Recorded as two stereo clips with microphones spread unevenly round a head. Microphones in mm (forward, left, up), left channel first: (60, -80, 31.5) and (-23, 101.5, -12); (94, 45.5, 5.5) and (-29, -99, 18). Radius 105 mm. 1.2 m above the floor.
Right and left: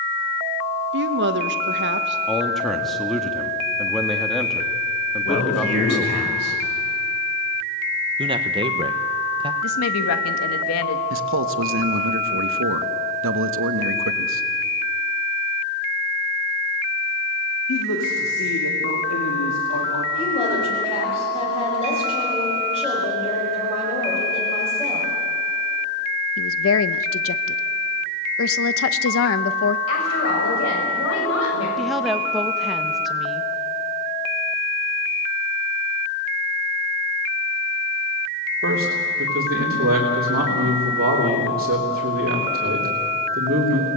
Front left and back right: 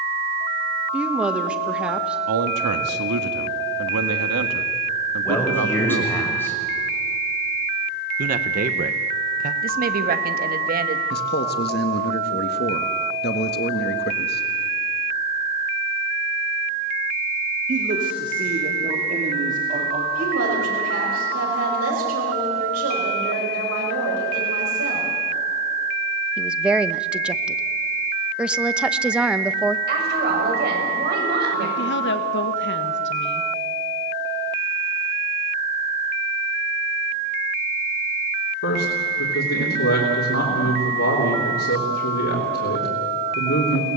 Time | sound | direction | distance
0.9 | a woman speaking | 145° left | 1.4 m
2.3 | a man speaking | 155° right | 1.6 m
5.2 | a man speaking | 30° right | 6.5 m
8.2 | a man speaking | 175° left | 1.0 m
9.6 | a woman speaking | 85° right | 1.6 m
11.1 | a man speaking | 95° left | 1.4 m
17.7 | a man speaking | 80° right | 3 m
20.1 | a woman speaking | 135° right | 5 m
26.4 | a woman speaking | 45° right | 0.9 m
29.9 | a woman speaking | 95° right | 7.5 m
31.8 | a woman speaking | 30° left | 1.8 m
38.6 | a man speaking | 70° left | 3 m